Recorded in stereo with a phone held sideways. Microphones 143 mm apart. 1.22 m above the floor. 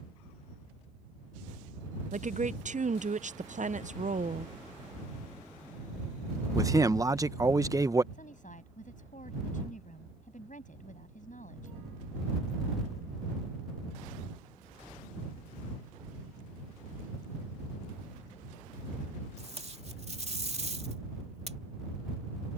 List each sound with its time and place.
2.1 s a woman speaking: 60° right (ahead or behind)
6.5 s a man speaking: 25° right (ahead or behind)
8.1 s a woman speaking: 65° left (ahead or behind)
19.4 s tape being pulled: 45° right (ahead or behind)